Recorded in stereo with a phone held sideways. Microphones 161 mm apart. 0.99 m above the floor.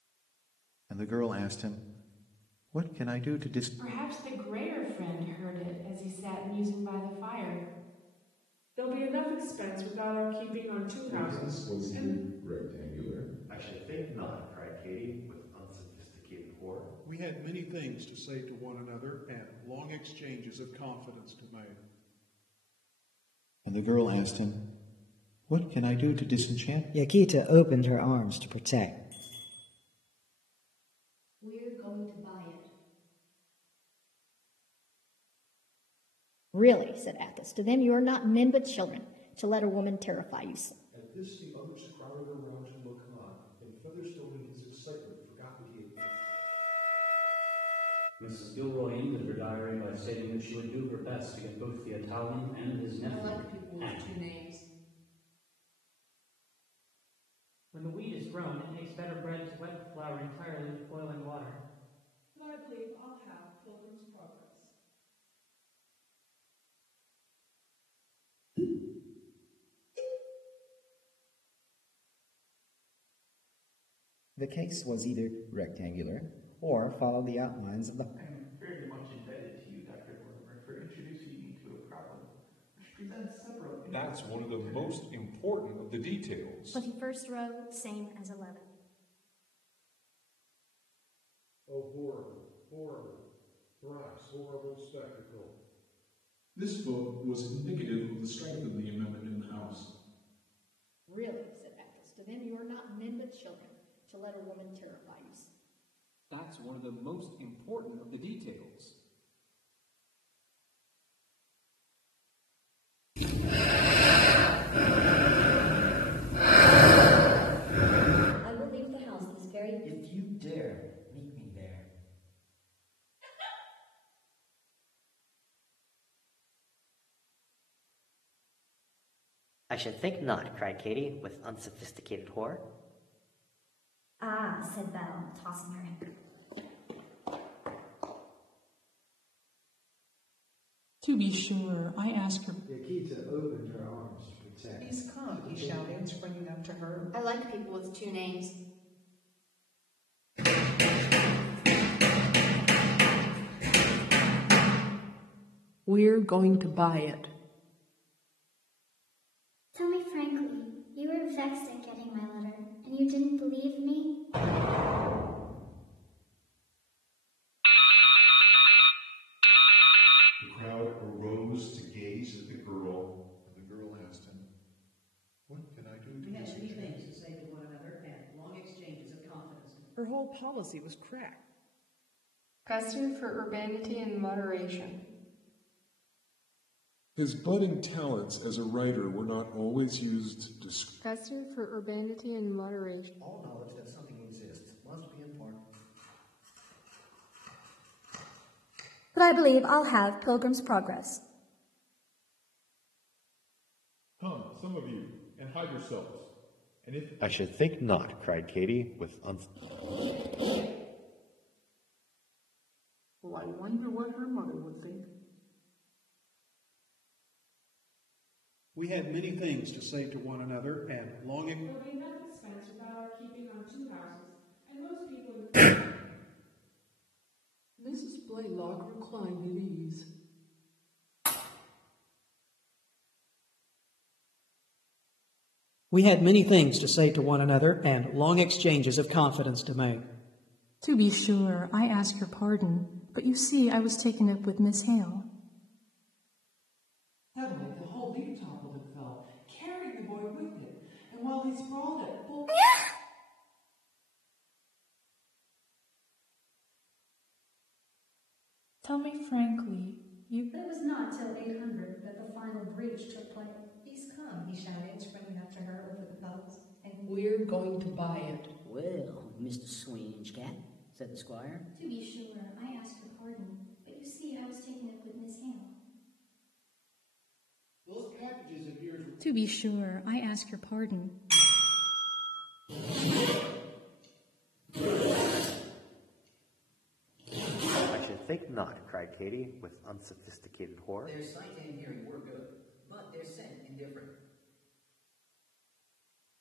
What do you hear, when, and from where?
0.9 s a man speaking: 10° right (ahead or behind), 0.9 m
3.8 s a woman speaking: 45° right (ahead or behind), 7.5 m
8.8 s a woman speaking: 55° right (ahead or behind), 3.5 m
11.1 s a man speaking: centre (ahead or behind), 4.5 m
13.5 s a man speaking: 65° right (ahead or behind), 8.5 m
17.1 s a man speaking: 60° right (ahead or behind), 1.7 m
23.7 s a man speaking: 45° left (ahead or behind), 0.9 m
26.9 s a man speaking: 45° left (ahead or behind), 0.6 m
29.1 s a bicycle bell: 65° right (ahead or behind), 7 m
31.4 s a woman speaking: 90° right, 9.5 m
36.5 s a woman speaking: 45° left (ahead or behind), 0.6 m
40.9 s a man speaking: 55° right (ahead or behind), 4.5 m
46.0 s a flute: 50° left (ahead or behind), 0.5 m
48.2 s a man speaking: 55° right (ahead or behind), 3 m
53.1 s a woman speaking: 80° right, 6.5 m
57.7 s a man speaking: 10° right (ahead or behind), 4 m
62.4 s a woman speaking: 55° right (ahead or behind), 8 m
68.6 s a pop: 15° right (ahead or behind), 5 m
70.0 s a cowbell: 55° right (ahead or behind), 3 m
74.4 s a man speaking: 55° left (ahead or behind), 0.9 m
78.2 s a man speaking: 25° right (ahead or behind), 4 m
83.9 s a man speaking: 45° left (ahead or behind), 2 m
86.7 s a woman speaking: centre (ahead or behind), 1.9 m
91.7 s a man speaking: 45° left (ahead or behind), 4.5 m
96.6 s a man speaking: 65° right (ahead or behind), 10 m
101.1 s a woman speaking: 45° right (ahead or behind), 2.5 m
106.3 s a man speaking: 40° right (ahead or behind), 1.5 m
113.2 s breathing: 60° left (ahead or behind), 2 m
118.4 s a woman speaking: 35° right (ahead or behind), 5.5 m
119.8 s a man speaking: 5° left (ahead or behind), 5 m
123.2 s a giggle: 55° right (ahead or behind), 7 m
129.7 s a man speaking: centre (ahead or behind), 1.1 m
134.2 s a woman speaking: 5° right (ahead or behind), 4.5 m
136.0 s footsteps: 10° right (ahead or behind), 1.0 m; by 138.2 s 35° right (ahead or behind), 3 m
141.0 s a woman speaking: 35° right (ahead or behind), 1.3 m
142.7 s a man speaking: 10° right (ahead or behind), 3 m
144.8 s a woman speaking: 50° right (ahead or behind), 4 m
147.1 s a woman speaking: 40° right (ahead or behind), 4 m
150.4 s hammering: 75° right (ahead or behind), 1.4 m
155.9 s a woman speaking: 10° right (ahead or behind), 0.8 m
159.8 s a woman speaking: 80° right, 3.5 m
164.3 s an explosion: 30° right (ahead or behind), 3.5 m
167.6 s dripping: 30° left (ahead or behind), 0.6 m
170.4 s a man speaking: 65° right (ahead or behind), 9 m
173.5 s a man speaking: 75° right (ahead or behind), 3.5 m
176.2 s a man speaking: 65° right (ahead or behind), 9 m
180.0 s a woman speaking: 65° right (ahead or behind), 0.7 m
182.7 s a woman speaking: 20° right (ahead or behind), 2.5 m
187.2 s a man speaking: 30° left (ahead or behind), 1.1 m
191.0 s a woman speaking: 25° left (ahead or behind), 0.8 m
193.2 s a man speaking: 60° right (ahead or behind), 4 m
195.7 s scissors: 60° right (ahead or behind), 4 m
199.2 s a woman speaking: 20° left (ahead or behind), 0.6 m
204.2 s a man speaking: 50° right (ahead or behind), 1.5 m
207.2 s a man speaking: 50° left (ahead or behind), 0.6 m
209.6 s a squeak: 35° right (ahead or behind), 1.8 m
213.2 s a woman speaking: 25° right (ahead or behind), 2.0 m
218.8 s a man speaking: 55° right (ahead or behind), 1.6 m
221.7 s a woman speaking: 40° left (ahead or behind), 5 m
225.5 s breathing: 55° right (ahead or behind), 0.6 m
227.8 s a woman speaking: 15° right (ahead or behind), 3 m
231.2 s a pop: 10° left (ahead or behind), 2.5 m
235.9 s a man speaking: 35° left (ahead or behind), 0.6 m
240.8 s a woman speaking: 20° left (ahead or behind), 0.9 m
247.3 s a woman speaking: 35° left (ahead or behind), 7.5 m
252.5 s a gasp: 10° right (ahead or behind), 0.6 m
258.8 s a woman speaking: 30° left (ahead or behind), 1.1 m
260.5 s a woman speaking: 85° right, 6.5 m
263.9 s a woman speaking: 70° right (ahead or behind), 6.5 m
267.1 s a woman speaking: 40° left (ahead or behind), 3.5 m
268.6 s a man speaking: centre (ahead or behind), 1.9 m
271.8 s a woman speaking: 65° right (ahead or behind), 7 m
277.9 s a man speaking: 60° right (ahead or behind), 10 m
279.2 s a woman speaking: 65° left (ahead or behind), 0.6 m
281.3 s a bell: 35° right (ahead or behind), 4.5 m
282.7 s a zipper: 35° right (ahead or behind), 5.5 m
287.9 s a man speaking: 15° left (ahead or behind), 0.8 m
291.0 s a man speaking: 65° right (ahead or behind), 5.5 m